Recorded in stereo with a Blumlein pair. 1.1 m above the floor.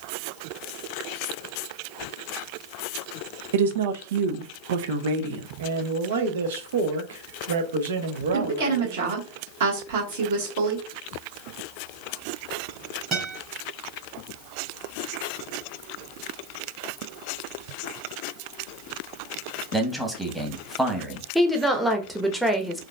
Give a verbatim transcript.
It is not hue of your radiant. And we'll lay this fork representing Robert. Did we get him a job? Asked Patsy wistfully. Then Chosky again, firing. He did not like to betray his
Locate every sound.
3.5 s a woman speaking: 60° right, 0.6 m
5.6 s a man speaking: 60° right, 0.9 m
8.3 s a woman speaking: 50° right, 2 m
13.1 s a guitar: 25° right, 1.8 m
19.7 s a man speaking: 5° right, 1.2 m
21.4 s a woman speaking: straight ahead, 0.9 m